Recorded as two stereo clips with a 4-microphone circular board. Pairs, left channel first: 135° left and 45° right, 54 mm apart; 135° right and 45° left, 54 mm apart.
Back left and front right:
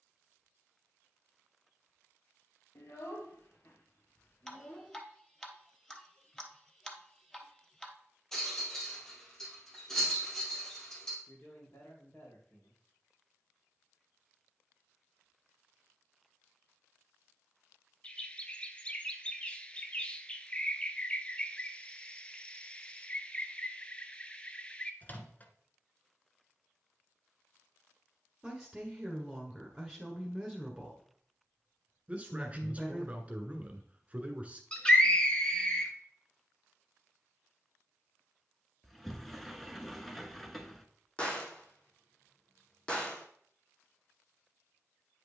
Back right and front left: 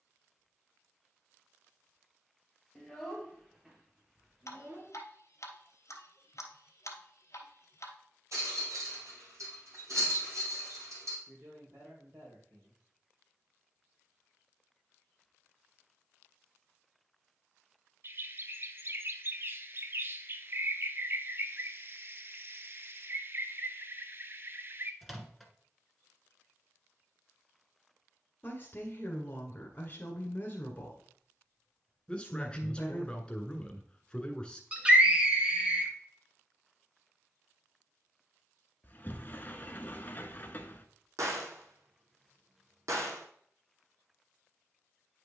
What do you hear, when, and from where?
2.8 s a child speaking: 140° left, 2 m; by 4.9 s 90° left, 1.5 m
4.5 s dripping: 145° right, 1.1 m
8.3 s a rattle: 55° left, 2.5 m
11.3 s a man speaking: 85° left, 5 m
18.0 s a bird: 75° left, 0.7 m
25.0 s a microwave: 135° left, 0.9 m
28.4 s a woman speaking: 120° right, 1.4 m
32.1 s a man speaking: 80° right, 1.2 m
34.7 s a scream: 85° left, 1.2 m
38.8 s a sliding door: 140° right, 0.8 m
41.2 s a gunshot: 65° left, 1.5 m